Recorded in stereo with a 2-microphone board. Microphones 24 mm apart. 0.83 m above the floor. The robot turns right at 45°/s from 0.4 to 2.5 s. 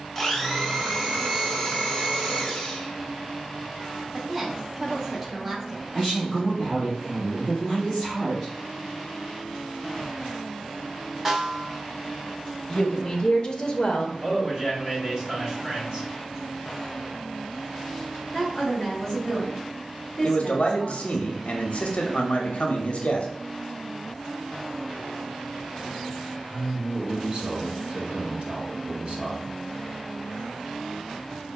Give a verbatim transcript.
But yes, trouble switch for elastic. I shan't go about it, Annie, with the lightest heart. You can wait here just as well. Oh, we're genuinely astonished friends. That other man was a villain. This he was delighted to see me and insisted on my becoming his guest. I knew it would be so, said Colonel Talbot with a sigh.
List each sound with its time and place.
0.1 s a blender: 35° left, 1.0 m; by 2.9 s 130° left, 1.0 m
4.1 s a woman speaking: 15° right (ahead or behind), 0.8 m
5.9 s a woman speaking: 10° right (ahead or behind), 1.4 m
11.2 s a snare drum: 10° right (ahead or behind), 0.9 m
12.7 s a woman speaking: 30° left (ahead or behind), 0.8 m
14.2 s a man speaking: 20° right (ahead or behind), 2 m
18.3 s a woman speaking: 5° right (ahead or behind), 1.8 m
20.2 s a man speaking: 55° left (ahead or behind), 0.6 m
26.5 s a man speaking: 40° right (ahead or behind), 1.3 m